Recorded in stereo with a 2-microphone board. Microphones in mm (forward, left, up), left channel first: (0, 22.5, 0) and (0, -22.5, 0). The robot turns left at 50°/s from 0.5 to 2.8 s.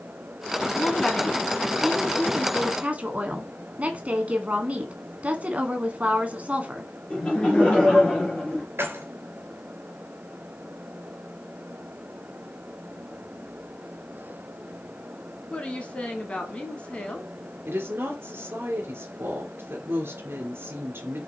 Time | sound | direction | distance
0.8 | a woman speaking | 50° left | 1.6 m
7.1 | laughter | 20° left (ahead or behind) | 2.5 m
8.8 | keys jangling | 65° right (ahead or behind) | 2 m
15.5 | a woman speaking | 25° left (ahead or behind) | 1.7 m
17.6 | a woman speaking | 55° right (ahead or behind) | 2.5 m